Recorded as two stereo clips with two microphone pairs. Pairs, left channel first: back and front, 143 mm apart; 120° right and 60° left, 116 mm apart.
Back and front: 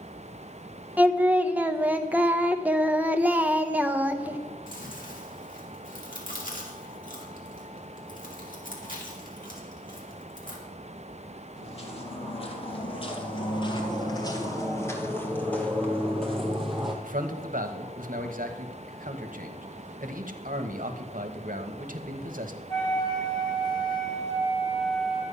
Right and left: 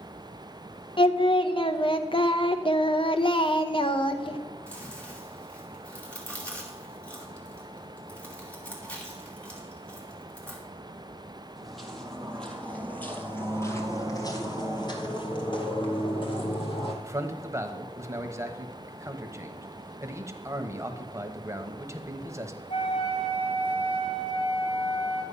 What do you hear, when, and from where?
1.0 s singing: 80° right, 0.7 m
4.7 s chewing: 160° left, 3 m
11.6 s footsteps: 145° left, 2 m; by 16.9 s 90° right, 2.5 m
17.0 s a man speaking: 5° right, 1.1 m
22.7 s a flute: 115° right, 4 m